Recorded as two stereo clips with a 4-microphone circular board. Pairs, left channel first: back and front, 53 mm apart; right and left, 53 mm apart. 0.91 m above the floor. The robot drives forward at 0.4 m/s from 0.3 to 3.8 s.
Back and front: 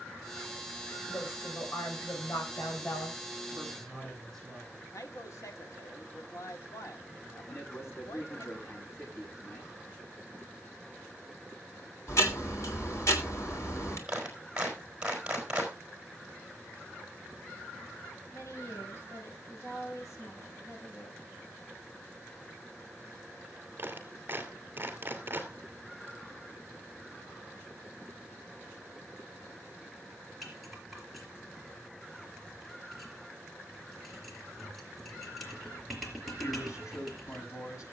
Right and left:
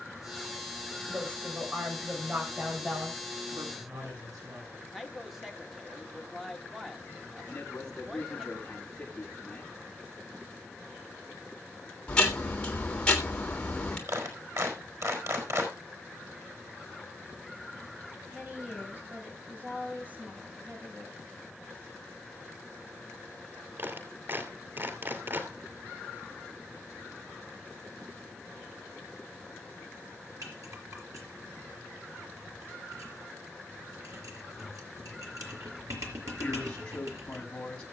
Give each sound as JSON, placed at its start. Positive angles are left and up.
{"t": 1.1, "sound": "a woman speaking", "azimuth_deg": 145, "distance_m": 4.5}
{"t": 3.5, "sound": "a man speaking", "azimuth_deg": 90, "distance_m": 10.0}
{"t": 4.9, "sound": "a man speaking", "azimuth_deg": 175, "distance_m": 1.9}
{"t": 7.5, "sound": "a man speaking", "azimuth_deg": -160, "distance_m": 7.5}
{"t": 12.1, "sound": "ticking", "azimuth_deg": -160, "distance_m": 3.0}
{"t": 14.1, "sound": "a clap", "azimuth_deg": 70, "distance_m": 4.0}
{"t": 18.3, "sound": "a woman speaking", "azimuth_deg": 150, "distance_m": 5.5}
{"t": 23.8, "sound": "a clap", "azimuth_deg": 50, "distance_m": 2.5}
{"t": 30.4, "sound": "a rattle", "azimuth_deg": 90, "distance_m": 4.0}
{"t": 36.4, "sound": "a man speaking", "azimuth_deg": -160, "distance_m": 6.0}